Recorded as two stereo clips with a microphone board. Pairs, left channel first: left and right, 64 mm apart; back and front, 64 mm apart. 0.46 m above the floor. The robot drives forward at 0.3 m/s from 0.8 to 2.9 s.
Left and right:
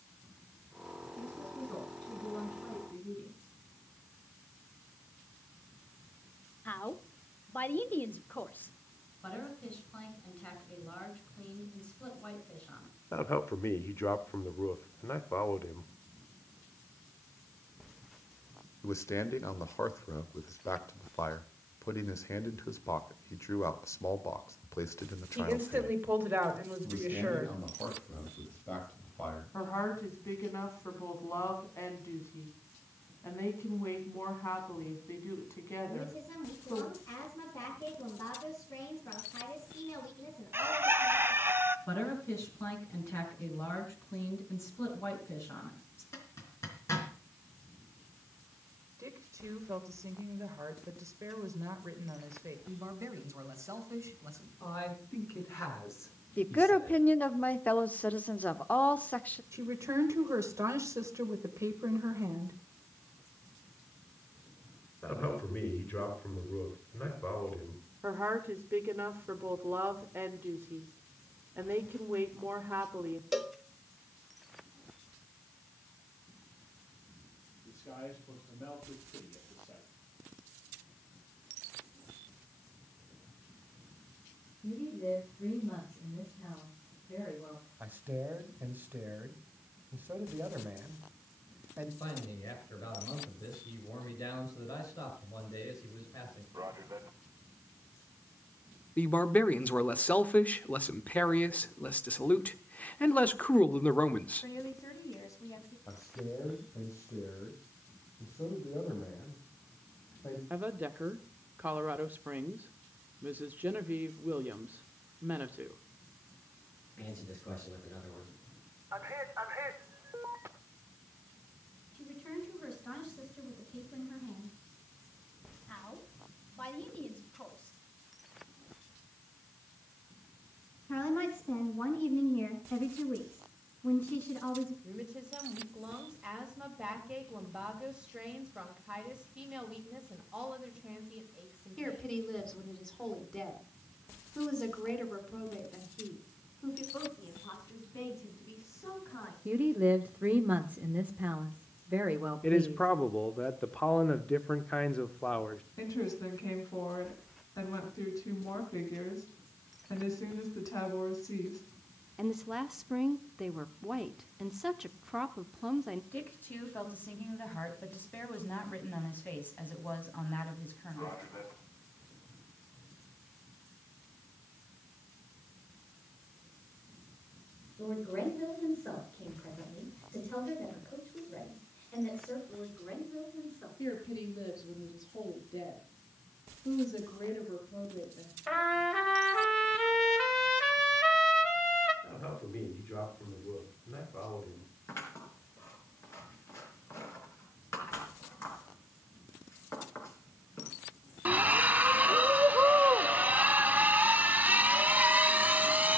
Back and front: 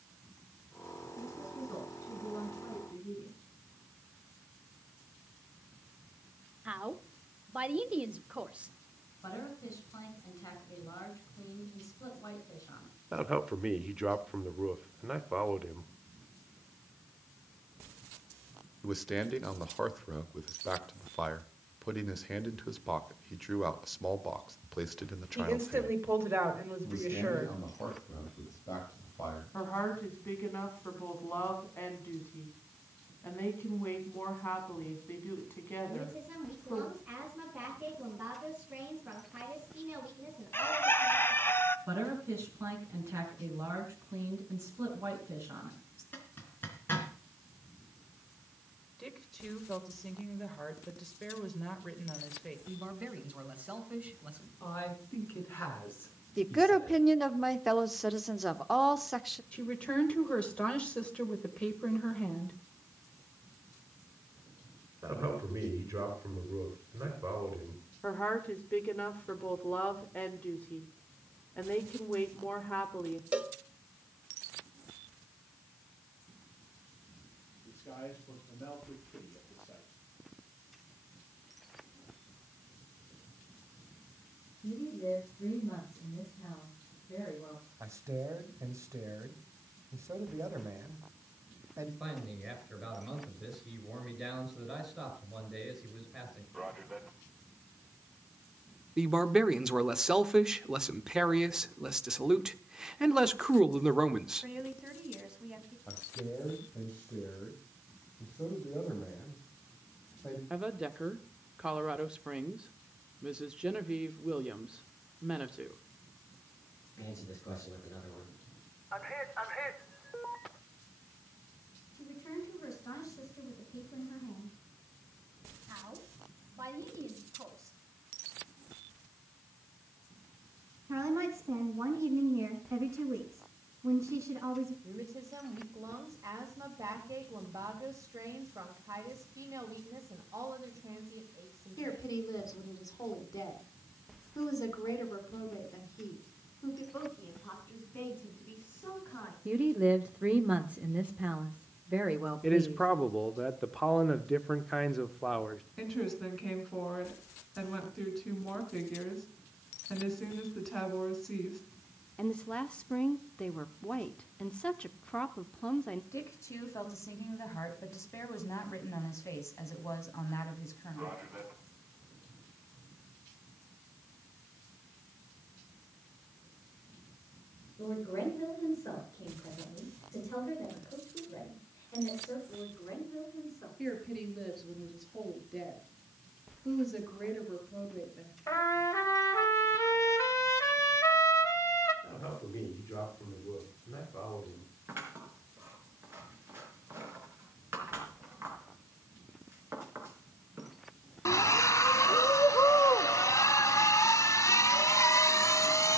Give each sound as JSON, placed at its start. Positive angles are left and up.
{"t": 1.2, "sound": "a woman speaking", "azimuth_deg": 155, "distance_m": 7.0}
{"t": 6.7, "sound": "a woman speaking", "azimuth_deg": 60, "distance_m": 0.9}
{"t": 9.2, "sound": "a woman speaking", "azimuth_deg": 155, "distance_m": 6.0}
{"t": 13.1, "sound": "a man speaking", "azimuth_deg": 75, "distance_m": 1.0}
{"t": 18.8, "sound": "a man speaking", "azimuth_deg": 90, "distance_m": 1.2}
{"t": 25.4, "sound": "a woman speaking", "azimuth_deg": -40, "distance_m": 2.5}
{"t": 26.8, "sound": "a man speaking", "azimuth_deg": 150, "distance_m": 8.5}
{"t": 29.5, "sound": "a woman speaking", "azimuth_deg": 130, "distance_m": 3.0}
{"t": 35.9, "sound": "a woman speaking", "azimuth_deg": 70, "distance_m": 4.5}
{"t": 40.5, "sound": "a bird", "azimuth_deg": -135, "distance_m": 0.7}
{"t": 41.9, "sound": "a woman speaking", "azimuth_deg": 50, "distance_m": 4.5}
{"t": 46.1, "sound": "a zipper", "azimuth_deg": 125, "distance_m": 3.5}
{"t": 49.0, "sound": "a woman speaking", "azimuth_deg": -90, "distance_m": 1.9}
{"t": 52.7, "sound": "a man speaking", "azimuth_deg": -60, "distance_m": 3.0}
{"t": 54.6, "sound": "a man speaking", "azimuth_deg": 125, "distance_m": 5.5}
{"t": 56.4, "sound": "a woman speaking", "azimuth_deg": 85, "distance_m": 0.8}
{"t": 59.5, "sound": "a woman speaking", "azimuth_deg": -110, "distance_m": 1.6}
{"t": 65.0, "sound": "a man speaking", "azimuth_deg": 35, "distance_m": 5.5}
{"t": 68.0, "sound": "a woman speaking", "azimuth_deg": -125, "distance_m": 1.2}
{"t": 73.3, "sound": "a cowbell", "azimuth_deg": -15, "distance_m": 0.8}
{"t": 77.6, "sound": "a man speaking", "azimuth_deg": 130, "distance_m": 9.0}
{"t": 84.6, "sound": "a woman speaking", "azimuth_deg": 135, "distance_m": 9.0}
{"t": 87.8, "sound": "a man speaking", "azimuth_deg": -35, "distance_m": 2.5}
{"t": 92.0, "sound": "a man speaking", "azimuth_deg": 85, "distance_m": 6.5}
{"t": 96.5, "sound": "a man speaking", "azimuth_deg": -80, "distance_m": 2.5}
{"t": 99.0, "sound": "a man speaking", "azimuth_deg": 70, "distance_m": 0.9}
{"t": 104.4, "sound": "a woman speaking", "azimuth_deg": 75, "distance_m": 2.5}
{"t": 105.9, "sound": "a man speaking", "azimuth_deg": 115, "distance_m": 3.5}
{"t": 110.5, "sound": "a woman speaking", "azimuth_deg": -65, "distance_m": 0.8}
{"t": 117.0, "sound": "a man speaking", "azimuth_deg": 140, "distance_m": 8.5}
{"t": 118.9, "sound": "a man speaking", "azimuth_deg": -100, "distance_m": 0.9}
{"t": 121.9, "sound": "a woman speaking", "azimuth_deg": 150, "distance_m": 3.5}
{"t": 125.7, "sound": "a woman speaking", "azimuth_deg": 30, "distance_m": 4.0}
{"t": 130.9, "sound": "a woman speaking", "azimuth_deg": 40, "distance_m": 5.0}
{"t": 134.8, "sound": "a woman speaking", "azimuth_deg": -15, "distance_m": 2.0}
{"t": 141.8, "sound": "a woman speaking", "azimuth_deg": 165, "distance_m": 4.0}
{"t": 146.9, "sound": "a woman speaking", "azimuth_deg": 125, "distance_m": 6.0}
{"t": 149.4, "sound": "a woman speaking", "azimuth_deg": -50, "distance_m": 0.9}
{"t": 152.4, "sound": "a man speaking", "azimuth_deg": 105, "distance_m": 0.7}
{"t": 155.8, "sound": "a woman speaking", "azimuth_deg": 100, "distance_m": 4.5}
{"t": 162.2, "sound": "a woman speaking", "azimuth_deg": -160, "distance_m": 0.7}
{"t": 166.1, "sound": "a woman speaking", "azimuth_deg": 145, "distance_m": 2.5}
{"t": 171.0, "sound": "a man speaking", "azimuth_deg": 65, "distance_m": 4.5}
{"t": 177.8, "sound": "a woman speaking", "azimuth_deg": 150, "distance_m": 8.5}
{"t": 182.5, "sound": "a woman speaking", "azimuth_deg": 150, "distance_m": 7.0}
{"t": 183.8, "sound": "a woman speaking", "azimuth_deg": 90, "distance_m": 6.5}
{"t": 188.5, "sound": "a trumpet", "azimuth_deg": 170, "distance_m": 2.5}
{"t": 192.0, "sound": "a man speaking", "azimuth_deg": 145, "distance_m": 8.5}
{"t": 194.9, "sound": "scissors", "azimuth_deg": 50, "distance_m": 4.5}
{"t": 201.2, "sound": "a splash", "azimuth_deg": -150, "distance_m": 0.6}